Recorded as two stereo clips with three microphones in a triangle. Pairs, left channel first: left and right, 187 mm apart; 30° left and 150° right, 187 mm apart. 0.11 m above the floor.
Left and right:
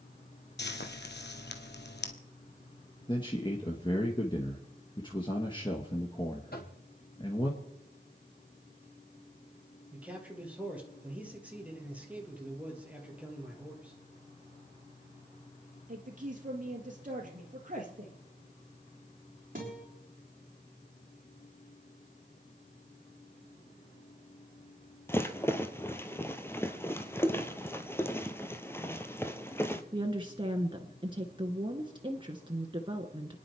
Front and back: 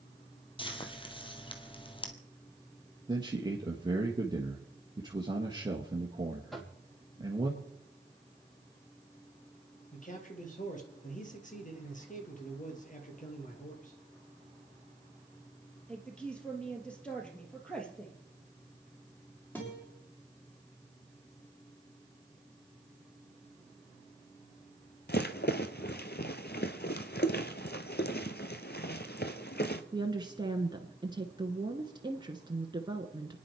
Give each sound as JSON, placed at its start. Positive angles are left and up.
{"t": 0.6, "sound": "frying", "azimuth_deg": 90, "distance_m": 1.2}
{"t": 3.1, "sound": "a man speaking", "azimuth_deg": 150, "distance_m": 1.8}
{"t": 6.5, "sound": "knocking", "azimuth_deg": 120, "distance_m": 2.5}
{"t": 9.9, "sound": "a man speaking", "azimuth_deg": -10, "distance_m": 3.0}
{"t": 15.9, "sound": "a woman speaking", "azimuth_deg": -55, "distance_m": 3.0}
{"t": 19.6, "sound": "a guitar", "azimuth_deg": -50, "distance_m": 6.0}
{"t": 25.1, "sound": "a rattle", "azimuth_deg": 15, "distance_m": 0.9}
{"t": 29.9, "sound": "a woman speaking", "azimuth_deg": -115, "distance_m": 1.1}